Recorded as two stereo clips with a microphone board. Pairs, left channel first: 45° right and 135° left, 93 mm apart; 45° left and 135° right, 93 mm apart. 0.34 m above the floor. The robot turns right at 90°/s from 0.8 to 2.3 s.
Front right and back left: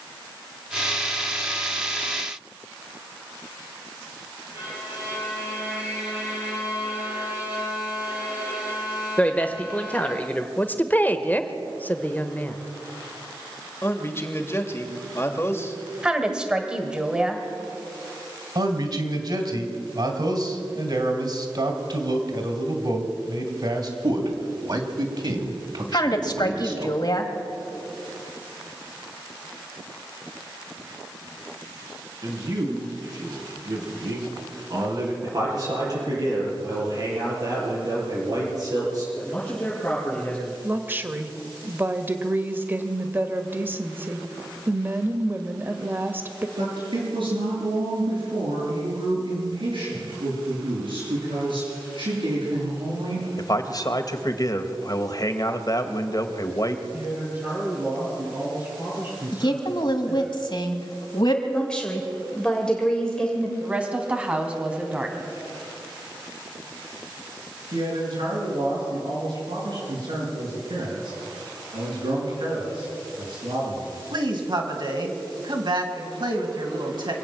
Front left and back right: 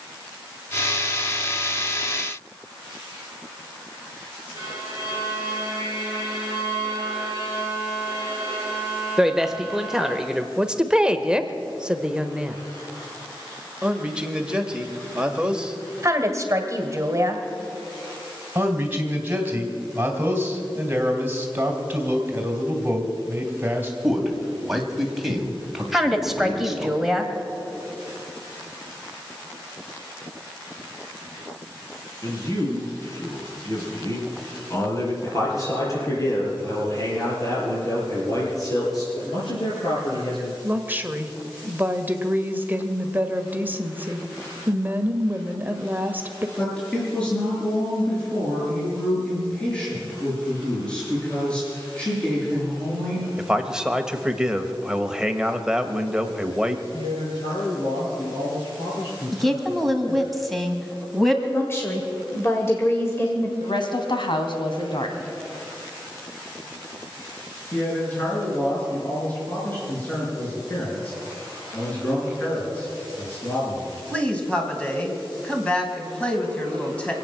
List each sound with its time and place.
4.5 s a violin: 75° left, 7 m
9.2 s a man speaking: 65° right, 0.8 m
10.6 s a woman speaking: 70° right, 0.9 m
13.8 s a man speaking: 65° right, 1.6 m
16.0 s a woman speaking: 150° right, 1.7 m
18.6 s a man speaking: 160° left, 2.5 m
24.0 s a man speaking: 140° left, 2.5 m
25.9 s a woman speaking: 50° right, 1.7 m
32.2 s a man speaking: 100° left, 3.5 m
35.2 s a man speaking: 95° left, 7 m
39.1 s a man speaking: 25° left, 5.5 m
40.6 s a woman speaking: straight behind, 1.1 m
46.6 s a woman speaking: 125° left, 6 m
53.4 s a man speaking: 55° right, 1.2 m
56.9 s a man speaking: 70° left, 6.5 m
59.3 s a woman speaking: 45° right, 2 m
61.5 s a woman speaking: 25° left, 1.5 m
63.6 s a woman speaking: 60° left, 2 m
67.7 s a man speaking: 115° left, 6 m
74.1 s a man speaking: 120° left, 2.5 m